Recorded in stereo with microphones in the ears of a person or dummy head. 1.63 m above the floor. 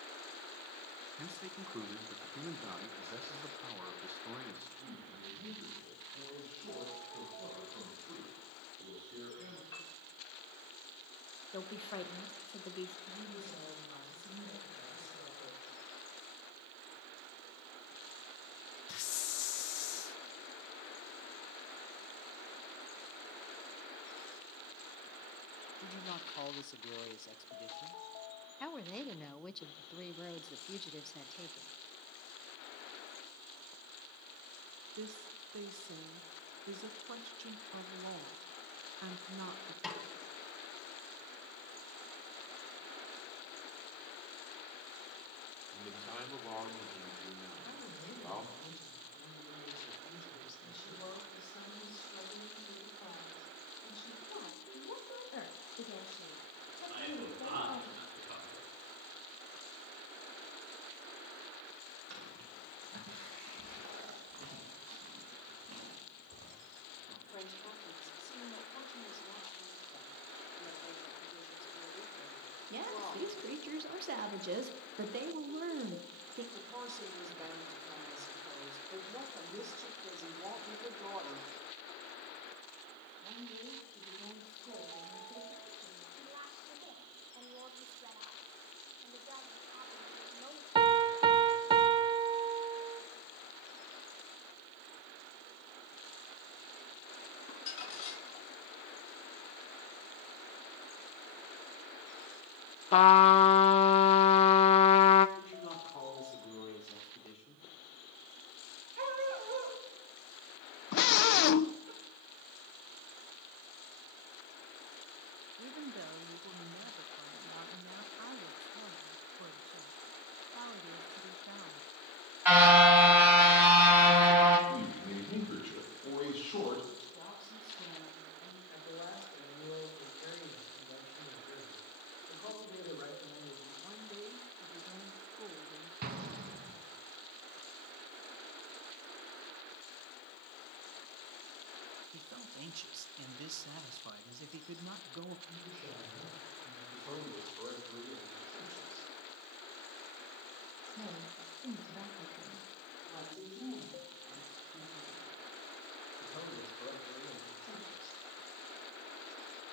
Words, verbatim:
Hence they concluded that the human body possesses the power of destroying a street and a miserable, or in short, to recover from a tree, to a scare animals. Don't be frightened, said the beast. Did you not call this a glorious expedition? How were they to know which of the three roads the fugitives had taken? This, they say, is a question of law, and not the fact. In the time of our meeting, you know, well, the sun was struggling through the clouds, and she thought, what on earth, began she? I will not recover. French captains, seeing that fortune was lost from the front, and that they had provisions for a week. Yes, these creatures are savages, but they will learn. The parson was bound to come, I suppose, but what the mischief does he want with the daughter? One day, he was going to school and he took the kitchen. He lashed the bit, and the orchard spread out, and the garden happened with no... Did you not call this a glorious expedition? Even though you will never climb a mountain now, I will tell you, for the chest, how it is to be found. A handkerchief, or a short, rocks and stone, at the last in the world of various convention and journey. The cultivator recommended one day to be going to school in He felt anxious, and this satisfied as if he could not go upon the shadow. Before we destroyed three of the churches. No, in the tobacco tree. What's it doing? Before we destroyed three of the churches.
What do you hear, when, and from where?
1.2 s a man speaking: 10° right (ahead or behind), 1.0 m
4.8 s a man speaking: 45° right (ahead or behind), 4.5 m
9.7 s a piano: 20° left (ahead or behind), 2.5 m
11.5 s a woman speaking: 30° left (ahead or behind), 1.2 m
13.1 s a woman speaking: 50° right (ahead or behind), 8 m
18.9 s a hiss: 75° left (ahead or behind), 1.3 m
25.8 s a man speaking: 45° left (ahead or behind), 0.7 m
28.6 s a woman speaking: 5° left (ahead or behind), 0.6 m
35.0 s a woman speaking: 80° right, 0.8 m
39.8 s a snare drum: centre (ahead or behind), 8 m
45.7 s a man speaking: 5° left (ahead or behind), 4 m
47.6 s a woman speaking: 65° left (ahead or behind), 8 m
50.6 s a woman speaking: 30° left (ahead or behind), 3.5 m
54.3 s a woman speaking: 75° left (ahead or behind), 1.8 m
56.9 s a man speaking: 50° right (ahead or behind), 4.5 m
62.1 s footsteps: 50° right (ahead or behind), 2.5 m; by 67.1 s 40° right (ahead or behind), 7 m
67.2 s a woman speaking: 40° left (ahead or behind), 3.5 m
72.7 s a woman speaking: 55° right (ahead or behind), 1.0 m
76.5 s a woman speaking: 15° right (ahead or behind), 3 m
83.2 s a woman speaking: 15° right (ahead or behind), 2 m
86.2 s a woman speaking: 25° right (ahead or behind), 1.9 m
90.8 s a piano: 25° right (ahead or behind), 0.7 m
97.5 s crumpling: 40° left (ahead or behind), 3.5 m
102.9 s a trumpet: 35° left (ahead or behind), 0.5 m
105.4 s a man speaking: 40° left (ahead or behind), 4 m
109.0 s a dog barking: 55° right (ahead or behind), 2.5 m
110.9 s a scream: 60° left (ahead or behind), 0.7 m
115.6 s a woman speaking: 60° right (ahead or behind), 0.6 m
122.5 s a car horn: 10° right (ahead or behind), 5 m
124.7 s a man speaking: 40° left (ahead or behind), 6 m
127.1 s a woman speaking: 30° left (ahead or behind), 7.5 m
128.7 s a man speaking: 60° left (ahead or behind), 3 m
133.8 s a woman speaking: 15° right (ahead or behind), 0.6 m
136.0 s an explosion: 50° right (ahead or behind), 1.0 m
142.1 s a man speaking: 75° right (ahead or behind), 0.8 m
145.5 s a man speaking: 25° right (ahead or behind), 5 m
146.9 s a man speaking: 15° right (ahead or behind), 5 m
151.0 s a woman speaking: 15° right (ahead or behind), 1.7 m
153.1 s a woman speaking: centre (ahead or behind), 4.5 m
156.2 s a man speaking: 35° left (ahead or behind), 6.5 m